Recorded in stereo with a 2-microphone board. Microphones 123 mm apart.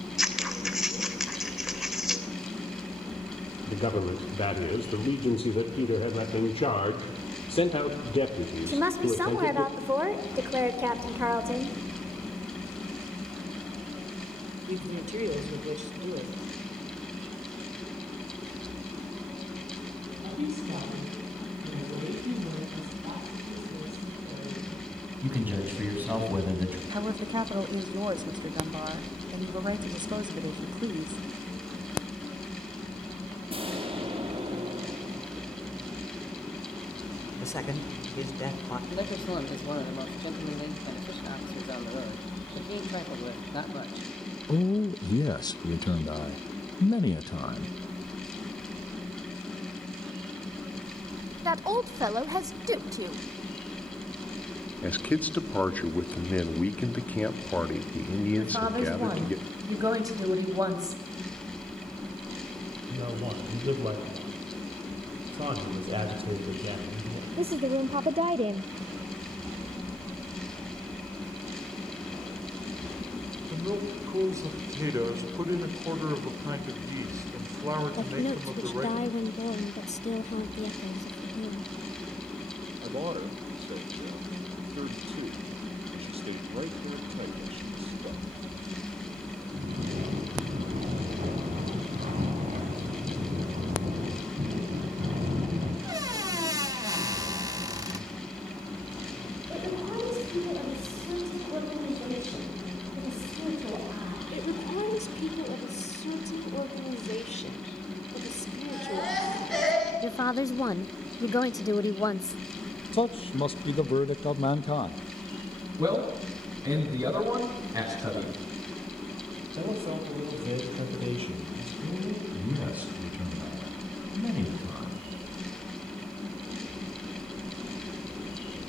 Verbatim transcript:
The government, that is, the regency that Peter had left in charge, sent out deputies. She must be somewhere about the fort, declared Captain Carlton. Use the materials with which to do it. You can judge for yourself whether the... However, the capital is yours, Mister Dunbar, and you have a right to dispose of it if you please. The second is death pot. Lecter Thorne is one of the most gentlemanly and efficient officers on the road, but he ain't trifled with, not much. Oh, yes, returned I, many a time. That old fellow has duped you. As Kit's departure with the men weakened the camp party, the Indians had gathered to get... You're going to do what he wants. No one. He lived like that. Tawny was agitated again. This is the room Papa died in. The milk cools of potatoes, put in a quarter of a pint of yeast, and flour to make them of the right... die when born, but still haunt the echoes of the hymn. I bought her, said Jill. thirty-two. She stayed right there tight when she was stuck. It requires people of a certain organization with a spiritual eye. It requires people of a certain organization with a spiritual eye. Your father's one. You're going to do what he wants. Such must be the verdict of mankind. Well, and the other one? asked Tubby. Stella felt a little vague trepidation. Yes, returned I. Many a time.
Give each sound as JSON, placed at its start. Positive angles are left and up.
{"t": 0.2, "sound": "scissors", "side_deg": -5, "distance_m": 3.0}
{"t": 3.7, "sound": "a man speaking", "side_deg": 50, "distance_m": 2.5}
{"t": 8.7, "sound": "a woman speaking", "side_deg": -20, "distance_m": 2.5}
{"t": 14.7, "sound": "a woman speaking", "side_deg": -70, "distance_m": 3.0}
{"t": 20.2, "sound": "a woman speaking", "side_deg": -60, "distance_m": 6.5}
{"t": 25.2, "sound": "a man speaking", "side_deg": -15, "distance_m": 6.5}
{"t": 26.9, "sound": "a woman speaking", "side_deg": -35, "distance_m": 1.5}
{"t": 33.5, "sound": "an explosion", "side_deg": -45, "distance_m": 1.6}
{"t": 37.4, "sound": "a man speaking", "side_deg": 25, "distance_m": 2.5}
{"t": 38.9, "sound": "a man speaking", "side_deg": 40, "distance_m": 2.0}
{"t": 44.5, "sound": "a man speaking", "side_deg": 35, "distance_m": 0.5}
{"t": 51.5, "sound": "a woman speaking", "side_deg": -30, "distance_m": 0.7}
{"t": 54.8, "sound": "a man speaking", "side_deg": 15, "distance_m": 1.8}
{"t": 58.4, "sound": "a woman speaking", "side_deg": -30, "distance_m": 4.5}
{"t": 62.9, "sound": "a man speaking", "side_deg": -45, "distance_m": 4.5}
{"t": 67.4, "sound": "a woman speaking", "side_deg": -50, "distance_m": 0.5}
{"t": 73.5, "sound": "a man speaking", "side_deg": -25, "distance_m": 4.0}
{"t": 78.0, "sound": "a woman speaking", "side_deg": 65, "distance_m": 0.8}
{"t": 82.8, "sound": "a man speaking", "side_deg": -50, "distance_m": 1.4}
{"t": 89.5, "sound": "snoring", "side_deg": -85, "distance_m": 6.5}
{"t": 95.8, "sound": "a squeak", "side_deg": -30, "distance_m": 1.2}
{"t": 99.5, "sound": "a woman speaking", "side_deg": -25, "distance_m": 6.0}
{"t": 104.3, "sound": "a woman speaking", "side_deg": 65, "distance_m": 2.5}
{"t": 108.7, "sound": "a baby crying", "side_deg": 0, "distance_m": 9.5}
{"t": 110.0, "sound": "a woman speaking", "side_deg": 30, "distance_m": 0.5}
{"t": 112.9, "sound": "a man speaking", "side_deg": 50, "distance_m": 0.9}
{"t": 115.8, "sound": "a man speaking", "side_deg": -25, "distance_m": 8.0}
{"t": 119.6, "sound": "a man speaking", "side_deg": -55, "distance_m": 6.5}
{"t": 121.8, "sound": "a man speaking", "side_deg": -10, "distance_m": 7.5}